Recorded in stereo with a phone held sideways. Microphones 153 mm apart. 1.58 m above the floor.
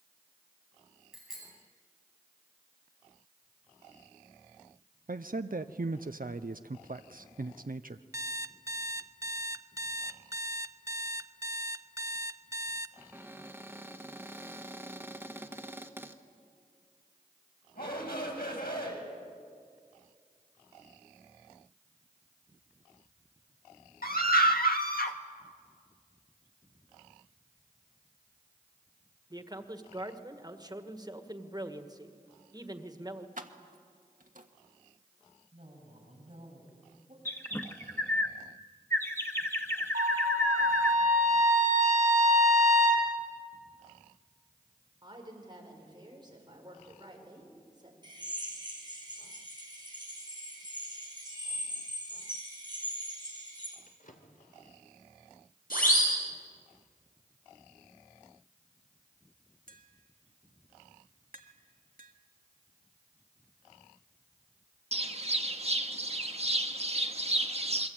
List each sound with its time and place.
1.1 s a bicycle bell: centre (ahead or behind), 8 m
5.1 s a man speaking: 65° right (ahead or behind), 0.6 m
8.1 s an alarm clock: 20° right (ahead or behind), 0.8 m
13.0 s a cupboard door: 15° right (ahead or behind), 1.3 m
17.8 s a shout: 80° left, 7.5 m
24.0 s a scream: 75° left (ahead or behind), 2 m
29.3 s a man speaking: 25° right (ahead or behind), 1.7 m
33.4 s keys jangling: 60° right (ahead or behind), 1.5 m
35.5 s a woman speaking: 40° right (ahead or behind), 7.5 m
37.2 s a bird: 15° left (ahead or behind), 1.5 m
39.9 s a trumpet: 55° right (ahead or behind), 5 m
45.0 s a woman speaking: 30° right (ahead or behind), 5.5 m
48.0 s a drill: 30° right (ahead or behind), 8.5 m
53.9 s a drawer: 60° left (ahead or behind), 2.5 m
55.7 s a siren: 70° left (ahead or behind), 6.5 m
59.7 s tapping: 65° right (ahead or behind), 1.8 m
64.9 s a bird: 40° right (ahead or behind), 1.3 m